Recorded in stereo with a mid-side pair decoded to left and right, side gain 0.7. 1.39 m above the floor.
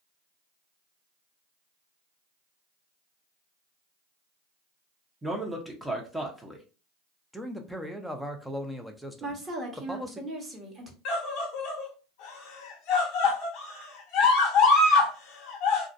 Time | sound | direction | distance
5.2 | a man speaking | 5° right | 0.7 m
7.3 | a man speaking | straight ahead | 0.5 m
9.2 | a woman speaking | 25° right | 1.2 m
11.1 | a scream | 60° left | 0.6 m